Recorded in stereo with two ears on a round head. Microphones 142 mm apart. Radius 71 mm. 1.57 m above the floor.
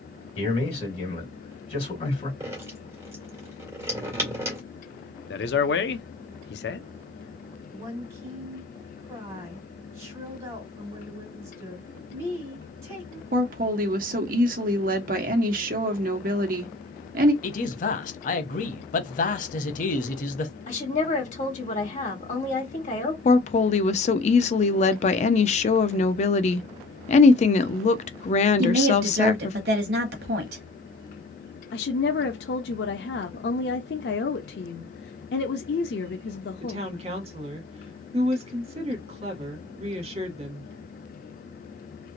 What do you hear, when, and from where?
0.3 s a man speaking: 40° left (ahead or behind), 2 m
2.4 s dripping: 20° right (ahead or behind), 2 m
5.3 s a man speaking: 75° left (ahead or behind), 0.8 m
7.7 s a woman speaking: 25° right (ahead or behind), 2 m
13.3 s a woman speaking: 60° right (ahead or behind), 1.1 m
17.4 s a man speaking: 50° left (ahead or behind), 0.9 m
20.7 s a woman speaking: 45° left (ahead or behind), 2 m
23.2 s a woman speaking: 45° left (ahead or behind), 0.6 m
28.6 s a woman speaking: 70° right (ahead or behind), 1.0 m
31.7 s a woman speaking: 70° left (ahead or behind), 0.7 m
36.6 s a woman speaking: 40° right (ahead or behind), 1.9 m